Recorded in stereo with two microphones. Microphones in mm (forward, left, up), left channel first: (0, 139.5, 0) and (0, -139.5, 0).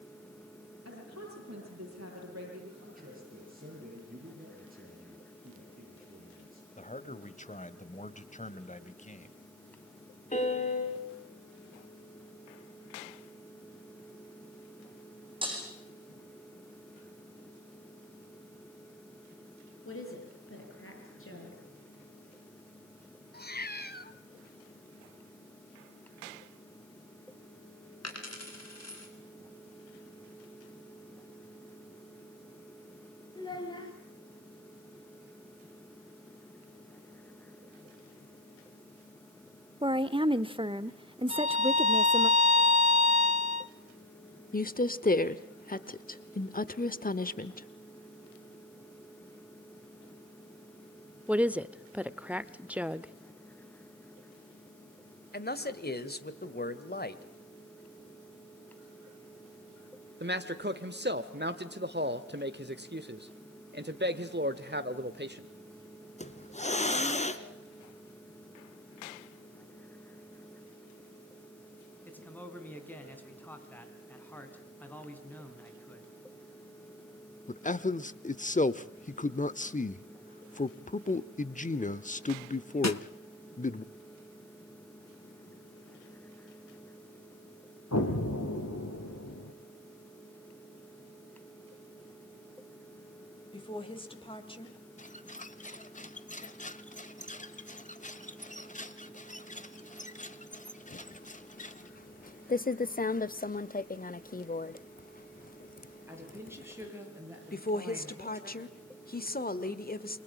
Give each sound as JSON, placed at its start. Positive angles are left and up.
{"t": 0.8, "sound": "a woman speaking", "side_deg": -55, "distance_m": 9.0}
{"t": 2.8, "sound": "a man speaking", "side_deg": -30, "distance_m": 8.0}
{"t": 6.8, "sound": "a man speaking", "side_deg": 25, "distance_m": 1.8}
{"t": 10.3, "sound": "a piano", "side_deg": 25, "distance_m": 3.5}
{"t": 15.4, "sound": "breaking glass", "side_deg": -20, "distance_m": 8.0}
{"t": 19.9, "sound": "a woman speaking", "side_deg": 50, "distance_m": 9.0}
{"t": 23.3, "sound": "a cat meowing", "side_deg": 35, "distance_m": 1.4}
{"t": 28.0, "sound": "a dropped coin", "side_deg": 70, "distance_m": 4.5}
{"t": 33.4, "sound": "a child speaking", "side_deg": 15, "distance_m": 5.0}
{"t": 39.8, "sound": "a woman speaking", "side_deg": -20, "distance_m": 0.9}
{"t": 41.3, "sound": "a violin", "side_deg": -25, "distance_m": 1.0}
{"t": 44.5, "sound": "a woman speaking", "side_deg": 30, "distance_m": 0.9}
{"t": 51.3, "sound": "a woman speaking", "side_deg": -5, "distance_m": 0.8}
{"t": 55.3, "sound": "a man speaking", "side_deg": 35, "distance_m": 1.7}
{"t": 60.2, "sound": "a man speaking", "side_deg": -40, "distance_m": 1.1}
{"t": 66.2, "sound": "a hiss", "side_deg": 25, "distance_m": 1.6}
{"t": 72.0, "sound": "a man speaking", "side_deg": 5, "distance_m": 3.5}
{"t": 77.5, "sound": "a man speaking", "side_deg": 30, "distance_m": 0.9}
{"t": 82.8, "sound": "a snare drum", "side_deg": 80, "distance_m": 0.8}
{"t": 87.9, "sound": "an explosion", "side_deg": 85, "distance_m": 4.0}
{"t": 93.5, "sound": "a woman speaking", "side_deg": 20, "distance_m": 2.5}
{"t": 95.0, "sound": "a squeak", "side_deg": 30, "distance_m": 1.1}
{"t": 100.9, "sound": "typing on a keyboard", "side_deg": 30, "distance_m": 0.6}
{"t": 106.1, "sound": "a woman speaking", "side_deg": -10, "distance_m": 6.5}
{"t": 107.5, "sound": "a woman speaking", "side_deg": 35, "distance_m": 1.5}